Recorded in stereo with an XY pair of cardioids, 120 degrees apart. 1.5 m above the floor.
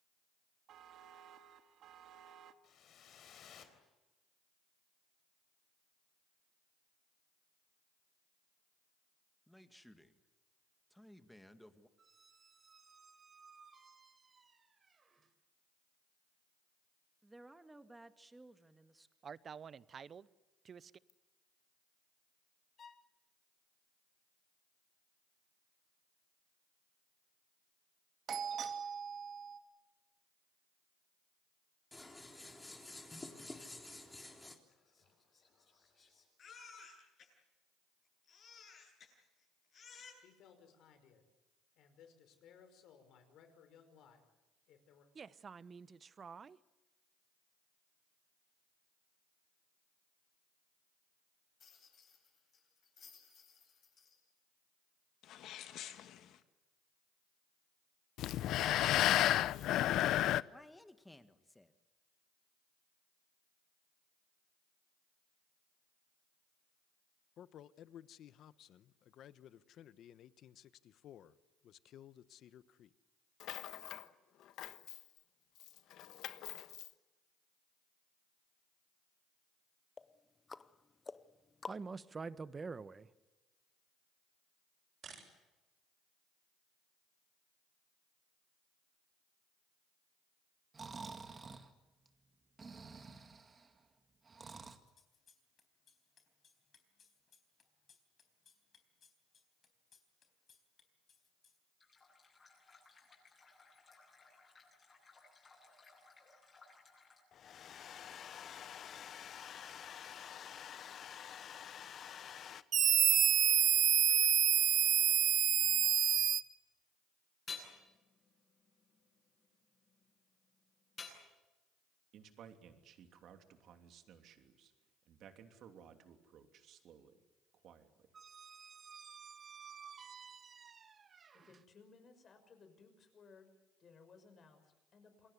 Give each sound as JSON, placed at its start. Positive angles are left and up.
{"t": 0.7, "sound": "a buzzer", "azimuth_deg": -60, "distance_m": 1.9}
{"t": 2.6, "sound": "a whoosh", "azimuth_deg": 60, "distance_m": 3.5}
{"t": 9.5, "sound": "a man speaking", "azimuth_deg": 0, "distance_m": 2.0}
{"t": 12.0, "sound": "a squeak", "azimuth_deg": -30, "distance_m": 3.0}
{"t": 17.2, "sound": "a woman speaking", "azimuth_deg": -10, "distance_m": 1.9}
{"t": 19.2, "sound": "a man speaking", "azimuth_deg": -40, "distance_m": 0.8}
{"t": 21.1, "sound": "a ringtone", "azimuth_deg": 55, "distance_m": 3.0}
{"t": 22.8, "sound": "a violin", "azimuth_deg": 35, "distance_m": 1.3}
{"t": 28.3, "sound": "a doorbell", "azimuth_deg": -45, "distance_m": 3.0}
{"t": 31.9, "sound": "scissors", "azimuth_deg": 10, "distance_m": 3.5}
{"t": 34.6, "sound": "whispering", "azimuth_deg": 45, "distance_m": 8.0}
{"t": 36.4, "sound": "a baby crying", "azimuth_deg": 45, "distance_m": 9.5}
{"t": 40.2, "sound": "a man speaking", "azimuth_deg": 65, "distance_m": 5.5}
{"t": 45.1, "sound": "a woman speaking", "azimuth_deg": -35, "distance_m": 0.8}
{"t": 51.6, "sound": "a rattle", "azimuth_deg": 45, "distance_m": 10.0}
{"t": 55.2, "sound": "a sneeze", "azimuth_deg": 70, "distance_m": 1.4}
{"t": 58.2, "sound": "breathing", "azimuth_deg": 70, "distance_m": 0.6}
{"t": 60.5, "sound": "a man speaking", "azimuth_deg": 5, "distance_m": 1.8}
{"t": 67.4, "sound": "a man speaking", "azimuth_deg": 60, "distance_m": 1.0}
{"t": 73.4, "sound": "a rattle", "azimuth_deg": 70, "distance_m": 1.2}
{"t": 80.0, "sound": "ticking", "azimuth_deg": 20, "distance_m": 0.8}
{"t": 81.7, "sound": "a man speaking", "azimuth_deg": -25, "distance_m": 1.0}
{"t": 85.0, "sound": "a camera shutter", "azimuth_deg": -45, "distance_m": 7.0}
{"t": 90.7, "sound": "snoring", "azimuth_deg": -30, "distance_m": 2.0}
{"t": 94.9, "sound": "scissors", "azimuth_deg": 40, "distance_m": 4.0}
{"t": 101.8, "sound": "a running tap", "azimuth_deg": 30, "distance_m": 9.5}
{"t": 107.3, "sound": "a hair dryer", "azimuth_deg": 50, "distance_m": 1.0}
{"t": 112.7, "sound": "a scream", "azimuth_deg": -50, "distance_m": 1.6}
{"t": 117.5, "sound": "hammering", "azimuth_deg": 30, "distance_m": 10.0}
{"t": 122.1, "sound": "a man speaking", "azimuth_deg": -60, "distance_m": 3.0}
{"t": 128.1, "sound": "a squeak", "azimuth_deg": -40, "distance_m": 1.3}
{"t": 131.3, "sound": "a woman speaking", "azimuth_deg": 40, "distance_m": 6.0}